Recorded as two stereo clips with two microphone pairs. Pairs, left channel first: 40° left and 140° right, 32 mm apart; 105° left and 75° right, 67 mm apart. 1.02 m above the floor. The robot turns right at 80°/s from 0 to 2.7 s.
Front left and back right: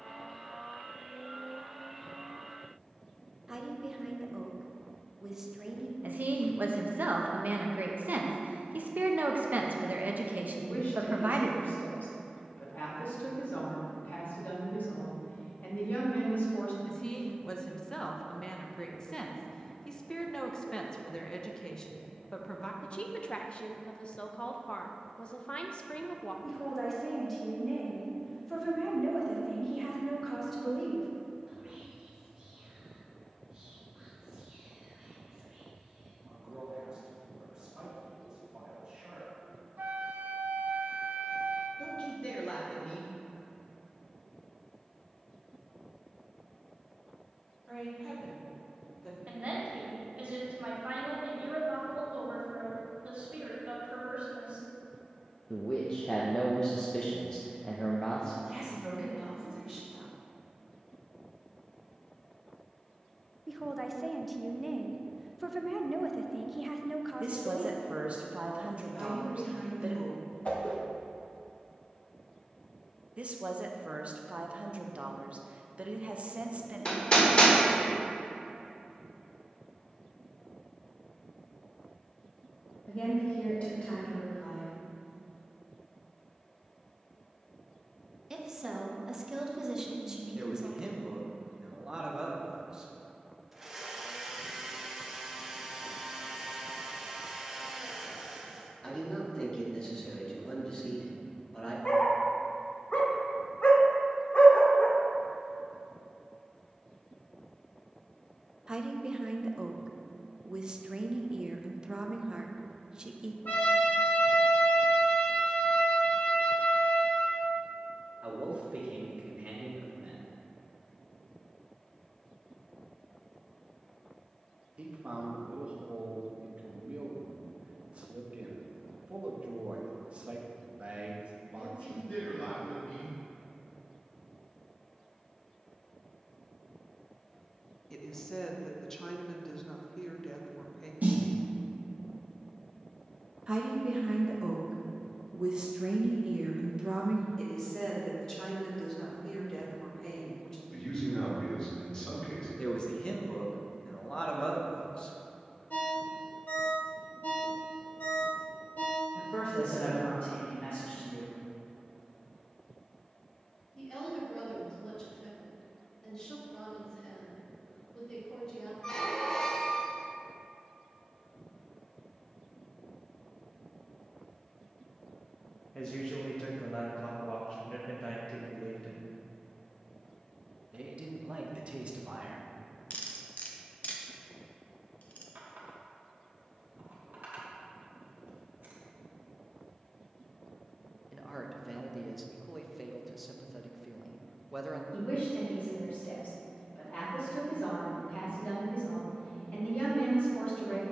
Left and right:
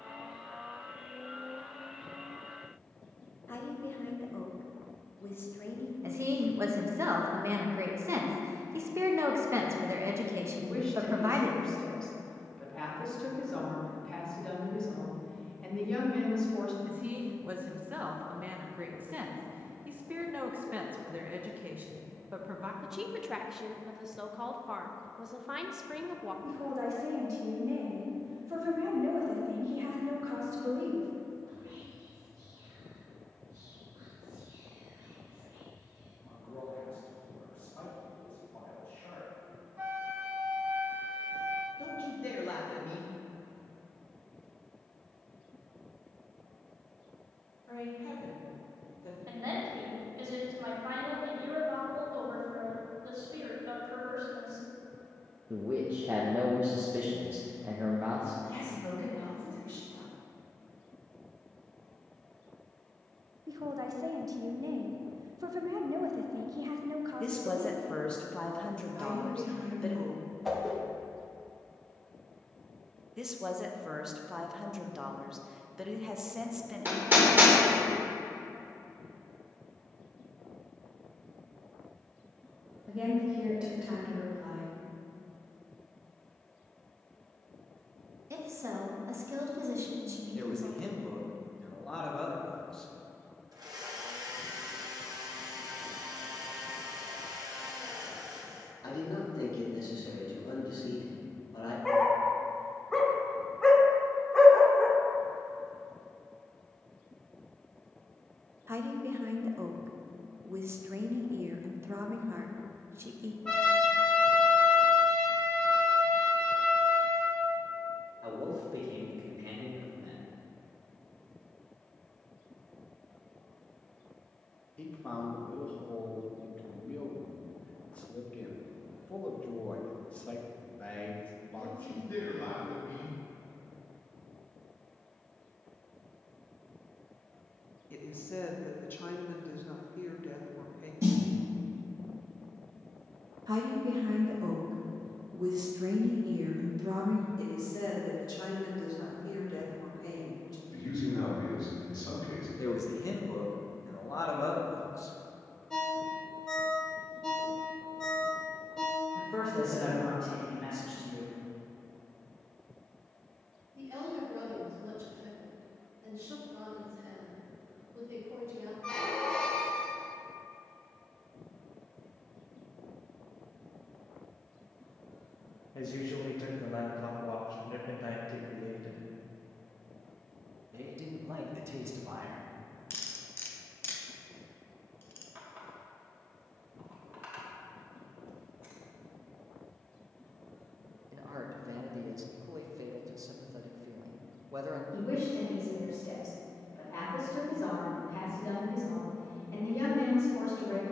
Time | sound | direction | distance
3.5 | a woman speaking | 150° left | 0.8 m
6.0 | a woman speaking | 125° right | 0.7 m
10.6 | a woman speaking | 25° left | 1.6 m
16.8 | a woman speaking | 20° right | 0.6 m
22.8 | a woman speaking | 5° left | 0.5 m
26.4 | a woman speaking | 45° right | 1.5 m
31.5 | whispering | 70° right | 1.1 m
36.3 | a man speaking | 145° left | 1.7 m
39.8 | a flute | 140° right | 0.8 m
41.8 | a man speaking | 70° left | 0.8 m
47.7 | a woman speaking | 105° left | 2 m
49.3 | a woman speaking | 100° right | 1.9 m
55.5 | a man speaking | 20° right | 0.6 m
58.4 | a woman speaking | 115° left | 1.5 m
63.5 | a woman speaking | 55° right | 0.6 m
67.2 | a woman speaking | 175° left | 0.6 m
69.0 | a woman speaking | 35° right | 1.3 m
70.5 | a whoosh | 15° left | 1.1 m
73.2 | a woman speaking | 160° right | 0.6 m
76.8 | hammering | 20° right | 1.5 m
82.9 | a woman speaking | straight ahead | 1.2 m
88.3 | a woman speaking | 80° right | 0.8 m
90.3 | a man speaking | 175° left | 0.9 m
93.5 | a blender | 65° right | 0.9 m
98.8 | a man speaking | 100° left | 1.6 m
101.8 | a dog barking | 30° left | 0.7 m
108.7 | a woman speaking | 100° right | 0.5 m
113.5 | a trumpet | 25° left | 2 m
118.2 | a man speaking | 100° right | 1.5 m
124.8 | a man speaking | 170° left | 1.0 m
131.6 | a man speaking | 65° left | 2 m
137.9 | a woman speaking | 100° left | 0.7 m
141.0 | a snare drum | 120° right | 1.4 m
143.5 | a woman speaking | 85° right | 0.6 m
147.4 | a woman speaking | 110° left | 2 m
150.7 | a man speaking | 100° left | 2 m
152.6 | a man speaking | 90° left | 0.7 m
155.7 | a ringtone | 25° left | 1.6 m
159.2 | a man speaking | 30° left | 1.2 m
163.8 | a woman speaking | 30° right | 2 m
168.8 | a squeak | 65° left | 0.6 m
175.7 | a man speaking | 100° left | 0.7 m
180.7 | a man speaking | 110° right | 0.9 m
182.9 | cutlery clinking | 55° left | 0.6 m
185.3 | a running tap | 135° right | 1.5 m
191.1 | a man speaking | 55° right | 0.7 m
194.9 | a woman speaking | 70° left | 2.5 m